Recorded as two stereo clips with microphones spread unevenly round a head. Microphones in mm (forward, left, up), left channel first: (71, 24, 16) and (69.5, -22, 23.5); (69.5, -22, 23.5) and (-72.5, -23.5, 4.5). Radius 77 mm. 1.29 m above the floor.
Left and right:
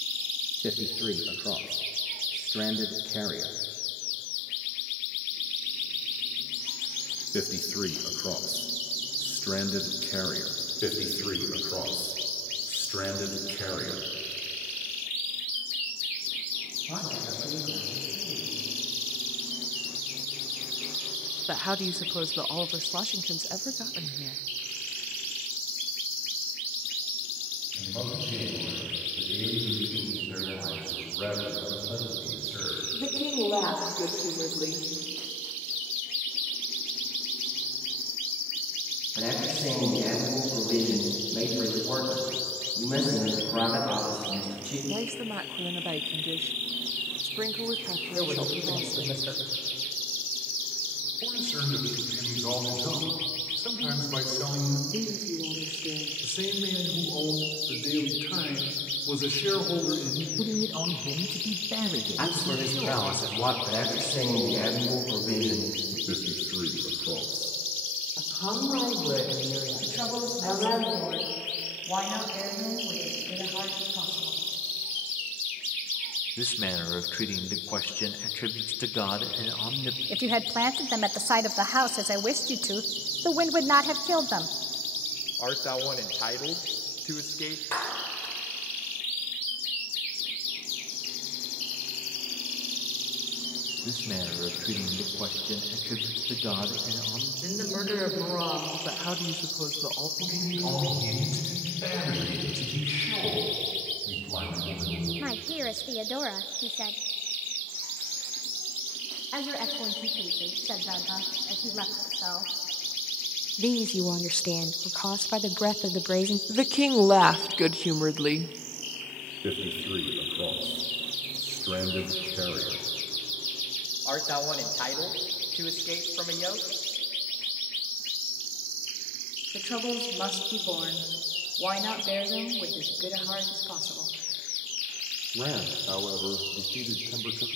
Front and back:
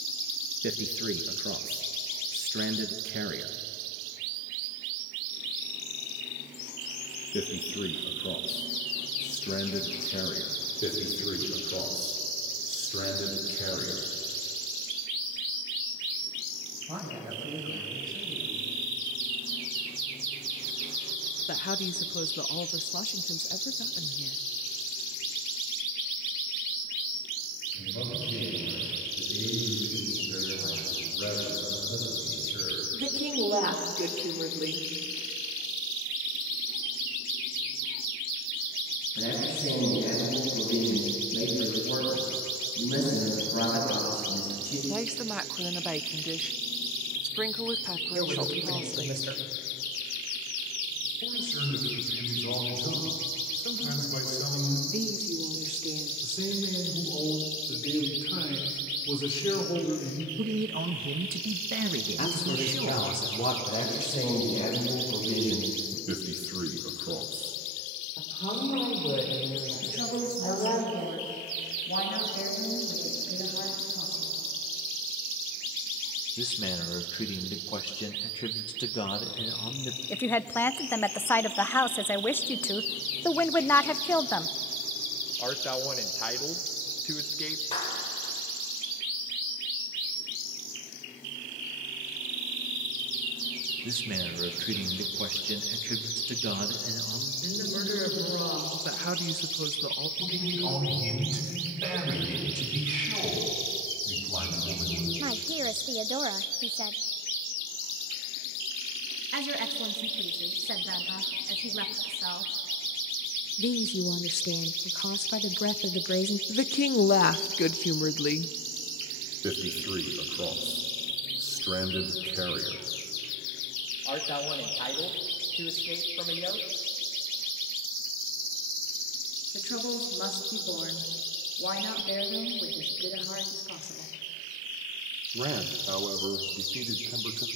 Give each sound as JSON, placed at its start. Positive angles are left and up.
{"t": 0.6, "sound": "a man speaking", "azimuth_deg": -175, "distance_m": 1.1}
{"t": 7.3, "sound": "a man speaking", "azimuth_deg": 50, "distance_m": 1.4}
{"t": 10.8, "sound": "a man speaking", "azimuth_deg": 55, "distance_m": 4.5}
{"t": 16.9, "sound": "a man speaking", "azimuth_deg": 115, "distance_m": 6.5}
{"t": 21.5, "sound": "a woman speaking", "azimuth_deg": -15, "distance_m": 0.5}
{"t": 27.7, "sound": "a man speaking", "azimuth_deg": 20, "distance_m": 8.5}
{"t": 32.9, "sound": "a woman speaking", "azimuth_deg": 140, "distance_m": 3.0}
{"t": 39.1, "sound": "a man speaking", "azimuth_deg": 25, "distance_m": 7.0}
{"t": 44.9, "sound": "a woman speaking", "azimuth_deg": -100, "distance_m": 0.7}
{"t": 48.1, "sound": "a man speaking", "azimuth_deg": -175, "distance_m": 3.0}
{"t": 51.2, "sound": "a man speaking", "azimuth_deg": 15, "distance_m": 4.5}
{"t": 54.9, "sound": "a woman speaking", "azimuth_deg": -145, "distance_m": 2.5}
{"t": 56.2, "sound": "a man speaking", "azimuth_deg": 60, "distance_m": 3.5}
{"t": 60.4, "sound": "a man speaking", "azimuth_deg": -160, "distance_m": 1.1}
{"t": 62.2, "sound": "a man speaking", "azimuth_deg": 50, "distance_m": 4.0}
{"t": 63.6, "sound": "a man speaking", "azimuth_deg": 55, "distance_m": 6.0}
{"t": 66.1, "sound": "a man speaking", "azimuth_deg": -150, "distance_m": 2.0}
{"t": 68.2, "sound": "a woman speaking", "azimuth_deg": 60, "distance_m": 5.5}
{"t": 69.8, "sound": "a woman speaking", "azimuth_deg": 30, "distance_m": 9.5}
{"t": 76.4, "sound": "a man speaking", "azimuth_deg": 60, "distance_m": 1.3}
{"t": 80.1, "sound": "a woman speaking", "azimuth_deg": -75, "distance_m": 0.6}
{"t": 85.4, "sound": "a man speaking", "azimuth_deg": 85, "distance_m": 0.9}
{"t": 87.7, "sound": "a clap", "azimuth_deg": 60, "distance_m": 4.5}
{"t": 93.8, "sound": "a man speaking", "azimuth_deg": -175, "distance_m": 1.6}
{"t": 97.4, "sound": "a woman speaking", "azimuth_deg": 0, "distance_m": 4.5}
{"t": 98.8, "sound": "a woman speaking", "azimuth_deg": 175, "distance_m": 1.0}
{"t": 100.2, "sound": "a man speaking", "azimuth_deg": 120, "distance_m": 8.5}
{"t": 105.2, "sound": "a woman speaking", "azimuth_deg": -175, "distance_m": 0.6}
{"t": 109.3, "sound": "a woman speaking", "azimuth_deg": 170, "distance_m": 1.8}
{"t": 113.6, "sound": "a woman speaking", "azimuth_deg": 20, "distance_m": 0.6}
{"t": 116.5, "sound": "a woman speaking", "azimuth_deg": -10, "distance_m": 0.6}
{"t": 119.4, "sound": "a man speaking", "azimuth_deg": -115, "distance_m": 2.0}
{"t": 124.0, "sound": "a man speaking", "azimuth_deg": 60, "distance_m": 1.8}
{"t": 129.5, "sound": "a woman speaking", "azimuth_deg": 10, "distance_m": 2.5}
{"t": 135.3, "sound": "a man speaking", "azimuth_deg": -140, "distance_m": 1.5}